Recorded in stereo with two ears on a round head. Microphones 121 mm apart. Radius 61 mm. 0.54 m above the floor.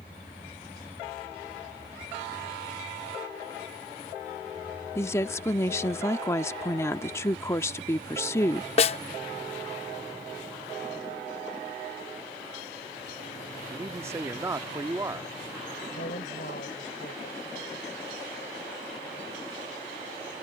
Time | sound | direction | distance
5.0 | a woman speaking | 20° left (ahead or behind) | ?
8.8 | a snare drum | 45° left (ahead or behind) | ?
13.7 | a man speaking | 20° right (ahead or behind) | ?
15.9 | a woman speaking | 65° left (ahead or behind) | ?